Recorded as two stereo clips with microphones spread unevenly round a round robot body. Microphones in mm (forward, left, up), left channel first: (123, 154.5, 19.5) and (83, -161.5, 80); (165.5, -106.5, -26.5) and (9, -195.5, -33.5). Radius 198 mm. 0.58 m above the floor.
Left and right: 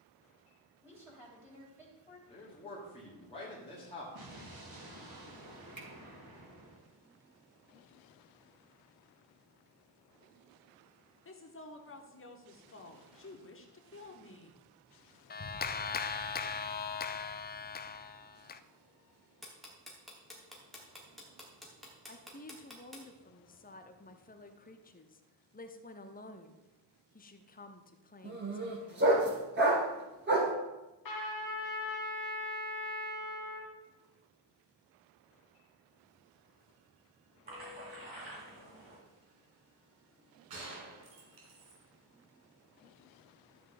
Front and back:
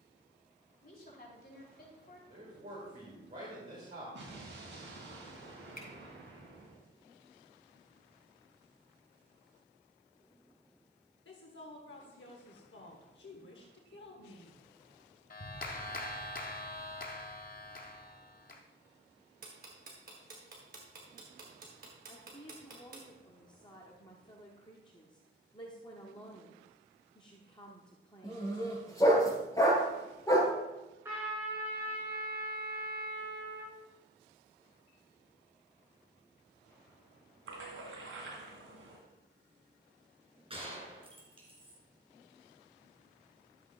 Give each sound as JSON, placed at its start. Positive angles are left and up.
{"t": 0.8, "sound": "a woman speaking", "azimuth_deg": -10, "distance_m": 3.5}
{"t": 2.3, "sound": "a man speaking", "azimuth_deg": 150, "distance_m": 2.0}
{"t": 4.2, "sound": "an explosion", "azimuth_deg": -135, "distance_m": 4.5}
{"t": 5.8, "sound": "a finger snap", "azimuth_deg": -10, "distance_m": 4.5}
{"t": 11.2, "sound": "a woman speaking", "azimuth_deg": 45, "distance_m": 1.3}
{"t": 15.3, "sound": "a clap", "azimuth_deg": 45, "distance_m": 0.5}
{"t": 19.4, "sound": "ticking", "azimuth_deg": 165, "distance_m": 0.9}
{"t": 22.1, "sound": "a woman speaking", "azimuth_deg": 90, "distance_m": 0.8}
{"t": 28.2, "sound": "a dog barking", "azimuth_deg": -45, "distance_m": 3.5}
{"t": 31.1, "sound": "a trumpet", "azimuth_deg": 125, "distance_m": 1.4}
{"t": 37.5, "sound": "a splash", "azimuth_deg": -165, "distance_m": 2.5}
{"t": 40.5, "sound": "a gunshot", "azimuth_deg": -90, "distance_m": 3.5}